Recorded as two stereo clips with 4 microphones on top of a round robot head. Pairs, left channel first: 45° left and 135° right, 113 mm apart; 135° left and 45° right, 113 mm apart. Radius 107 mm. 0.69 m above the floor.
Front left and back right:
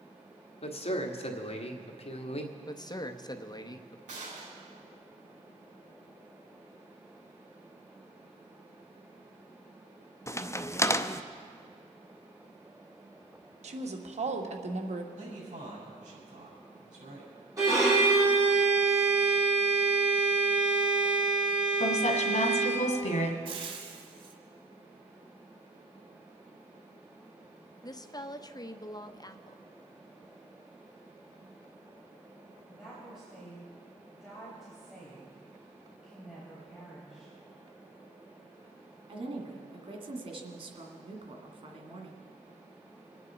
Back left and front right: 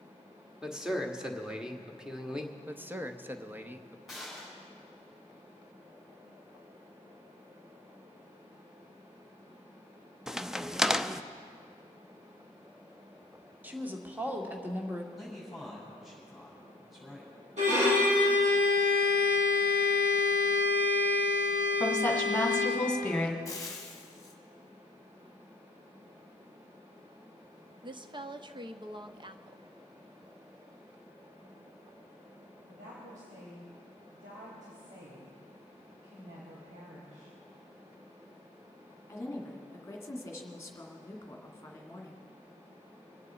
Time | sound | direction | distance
0.6 | a man speaking | 35° left | 1.6 m
2.7 | a man speaking | 20° left | 0.9 m
4.1 | a gunshot | 135° right | 6 m
10.3 | a crack | 35° left | 0.7 m
13.6 | a woman speaking | 120° right | 1.5 m
15.1 | a man speaking | 135° right | 5.5 m
17.6 | a violin | 70° right | 6 m
21.8 | a woman speaking | 55° left | 2 m
23.4 | frying | 165° right | 1.6 m
27.8 | a woman speaking | 5° right | 0.9 m
32.7 | a woman speaking | 45° right | 4 m
39.1 | a woman speaking | 160° right | 2 m